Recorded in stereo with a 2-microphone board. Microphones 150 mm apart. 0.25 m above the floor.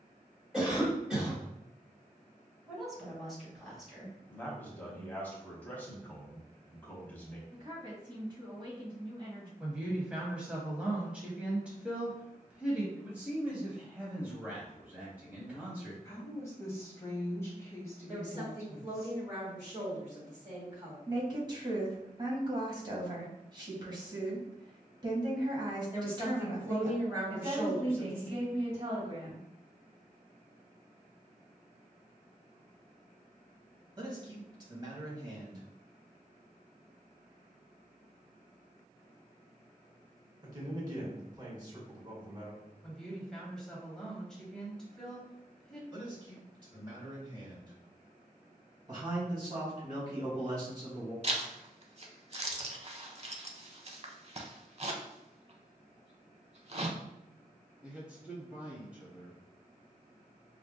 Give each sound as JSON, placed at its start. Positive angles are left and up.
{"t": 0.5, "sound": "a cough", "side_deg": -5, "distance_m": 1.6}
{"t": 2.7, "sound": "a woman speaking", "side_deg": 0, "distance_m": 1.7}
{"t": 4.3, "sound": "a man speaking", "side_deg": 10, "distance_m": 1.2}
{"t": 7.5, "sound": "a woman speaking", "side_deg": -35, "distance_m": 1.3}
{"t": 9.6, "sound": "a woman speaking", "side_deg": -10, "distance_m": 1.1}
{"t": 12.9, "sound": "a man speaking", "side_deg": -10, "distance_m": 1.2}
{"t": 16.1, "sound": "a woman speaking", "side_deg": 20, "distance_m": 1.4}
{"t": 18.1, "sound": "a woman speaking", "side_deg": -30, "distance_m": 1.7}
{"t": 21.1, "sound": "a woman speaking", "side_deg": -30, "distance_m": 1.1}
{"t": 25.9, "sound": "a woman speaking", "side_deg": -20, "distance_m": 2.0}
{"t": 27.3, "sound": "a woman speaking", "side_deg": -40, "distance_m": 1.9}
{"t": 34.0, "sound": "a man speaking", "side_deg": -30, "distance_m": 1.2}
{"t": 40.4, "sound": "a man speaking", "side_deg": -30, "distance_m": 1.7}
{"t": 42.8, "sound": "a woman speaking", "side_deg": 5, "distance_m": 1.1}
{"t": 45.9, "sound": "a man speaking", "side_deg": -30, "distance_m": 1.8}
{"t": 48.9, "sound": "a man speaking", "side_deg": -30, "distance_m": 1.4}
{"t": 51.2, "sound": "a zipper", "side_deg": -45, "distance_m": 0.5}
{"t": 57.8, "sound": "a man speaking", "side_deg": -10, "distance_m": 0.9}